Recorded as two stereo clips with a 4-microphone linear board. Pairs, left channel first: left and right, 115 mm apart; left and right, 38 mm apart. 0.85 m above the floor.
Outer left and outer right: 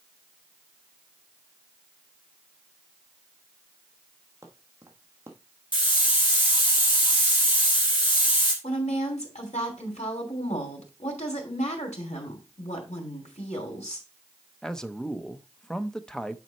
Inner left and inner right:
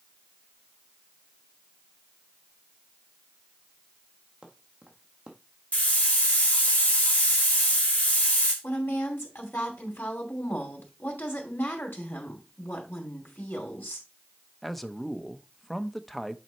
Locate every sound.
4.4 s footsteps: 25° right (ahead or behind), 1.7 m
5.7 s a hiss: 45° left (ahead or behind), 2 m
8.6 s a woman speaking: 75° left (ahead or behind), 3.5 m
14.6 s a man speaking: 5° left (ahead or behind), 0.6 m